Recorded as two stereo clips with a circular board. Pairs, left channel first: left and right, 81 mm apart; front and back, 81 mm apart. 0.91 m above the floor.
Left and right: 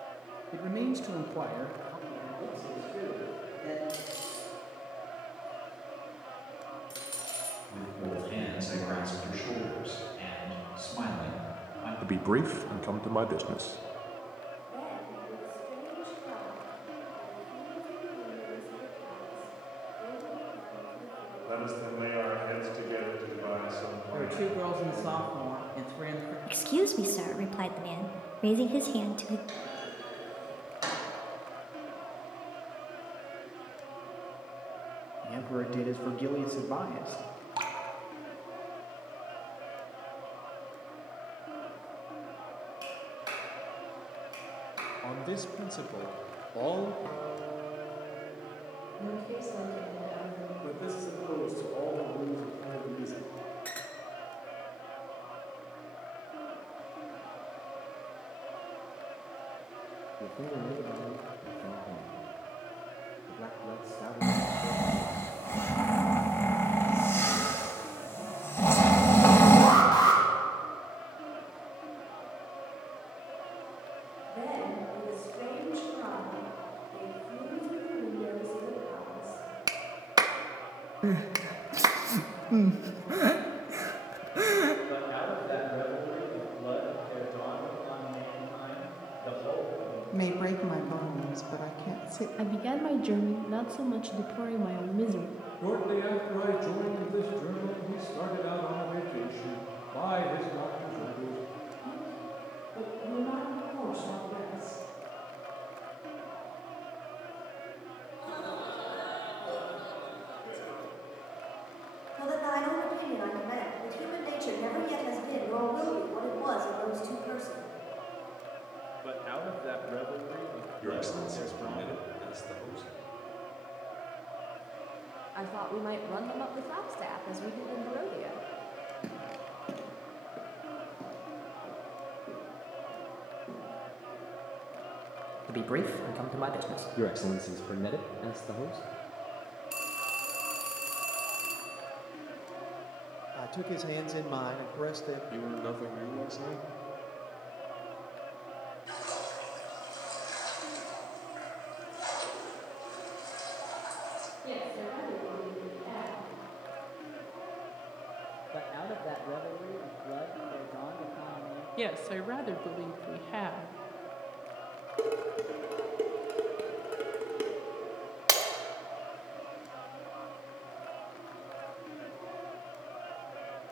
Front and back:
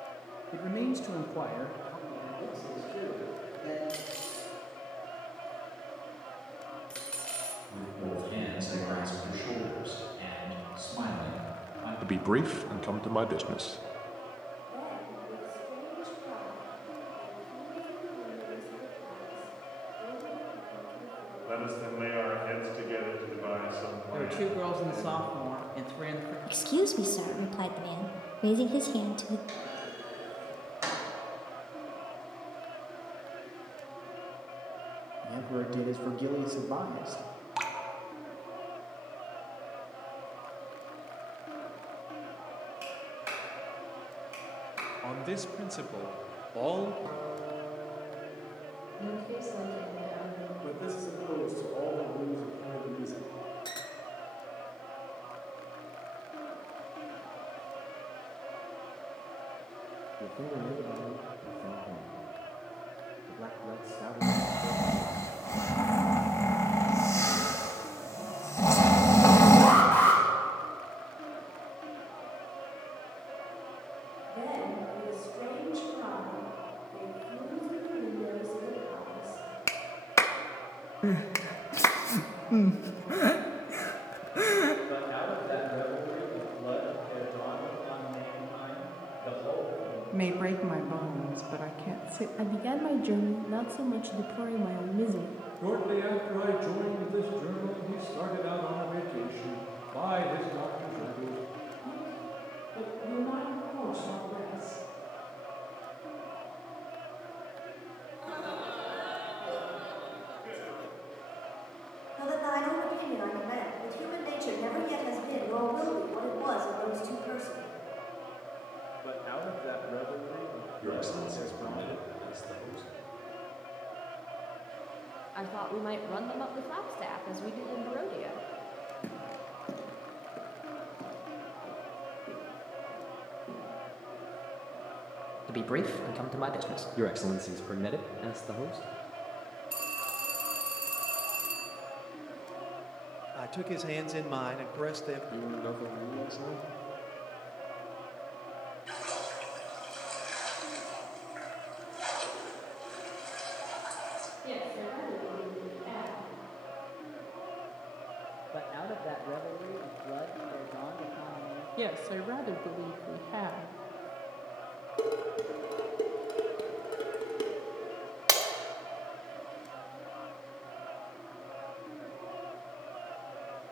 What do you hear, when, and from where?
0.5 s a man speaking: 50° right, 0.8 m
2.1 s a man speaking: 25° right, 2.5 m
3.9 s cutlery clinking: 75° left, 2.0 m
7.7 s a man speaking: 170° left, 5 m
12.0 s a man speaking: 100° right, 0.5 m
14.7 s a woman speaking: 155° left, 3 m
21.5 s a man speaking: 115° right, 2.5 m
24.1 s a woman speaking: 100° right, 0.9 m
26.5 s a woman speaking: 20° left, 0.8 m
29.5 s a clunk: 130° right, 4 m
35.2 s a man speaking: 160° left, 1.2 m
37.6 s dripping: 95° right, 1.1 m
42.8 s a clap: 125° right, 4 m
45.0 s a man speaking: 85° left, 0.7 m
47.0 s a guitar: 160° left, 2 m
49.0 s a woman speaking: 135° right, 2.5 m
50.6 s a man speaking: 45° left, 2 m
53.6 s a clink: 20° left, 0.8 m
60.2 s a man speaking: 130° left, 0.9 m
64.2 s snoring: 40° left, 0.7 m
69.6 s an alarm: 65° left, 2 m
74.3 s a woman speaking: 150° right, 4.5 m
79.7 s a clap: 55° right, 0.6 m
81.0 s crying: 50° right, 0.6 m
84.9 s a man speaking: 50° left, 3.5 m
90.1 s a woman speaking: 115° left, 1.0 m
92.4 s a woman speaking: 150° right, 0.7 m
95.6 s a man speaking: 130° left, 1.3 m
101.8 s a woman speaking: 45° left, 3 m
108.1 s laughter: 105° left, 1.6 m
112.2 s a woman speaking: 50° left, 2.5 m
119.0 s a man speaking: 25° right, 1.2 m
120.8 s a man speaking: 175° left, 2.5 m
125.3 s a woman speaking: 60° right, 1.0 m
129.0 s footsteps: 40° right, 0.9 m; by 135.4 s 20° left, 7 m
135.5 s a man speaking: 70° right, 1.0 m
137.0 s a man speaking: 95° left, 0.5 m
139.7 s a phone ringing: 175° right, 1.5 m
143.3 s a man speaking: 90° left, 0.6 m
145.3 s a man speaking: 5° left, 1.0 m
148.9 s a splash: 85° left, 1.2 m
154.4 s a woman speaking: 135° right, 3 m
158.5 s a man speaking: 50° left, 0.6 m
161.8 s a woman speaking: 170° left, 0.6 m
165.0 s dishes clattering: 25° right, 1.0 m
168.3 s breaking glass: 135° right, 0.9 m